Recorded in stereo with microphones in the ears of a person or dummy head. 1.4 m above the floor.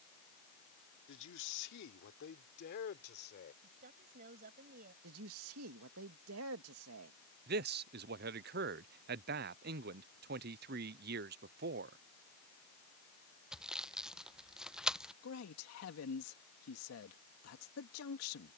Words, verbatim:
Did you see what they dared to say? He stuck his nose up in the air. Did you see what they dared to say? This is what had occurred at Bath, England, twenty-three years before. Great heavens, he said. That's the junction.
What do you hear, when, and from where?
1.1 s a man speaking: 70° left (ahead or behind); by 3.5 s 50° left (ahead or behind)
3.6 s a woman speaking: 45° right (ahead or behind)
5.0 s a man speaking: 80° right
7.5 s a man speaking: 50° right (ahead or behind)
13.5 s sawing: 5° right (ahead or behind)
15.2 s a man speaking: 80° left